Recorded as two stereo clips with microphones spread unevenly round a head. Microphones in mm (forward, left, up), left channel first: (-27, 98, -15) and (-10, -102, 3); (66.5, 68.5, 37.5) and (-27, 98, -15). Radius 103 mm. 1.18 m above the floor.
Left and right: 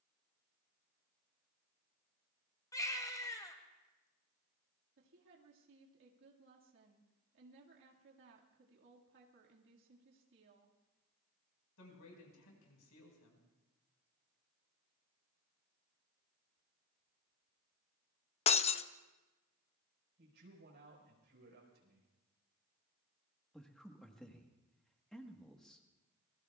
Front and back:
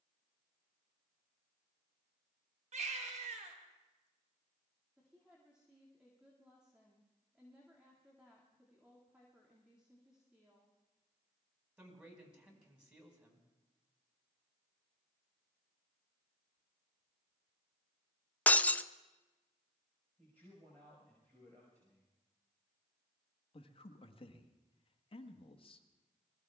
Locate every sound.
2.7 s a baby crying: 170° left, 1.9 m
5.0 s a woman speaking: 115° right, 2 m
11.8 s a man speaking: 90° left, 5.5 m
18.5 s breaking glass: 35° left, 0.5 m
20.2 s a man speaking: 125° right, 5 m
23.5 s a man speaking: 5° left, 1.4 m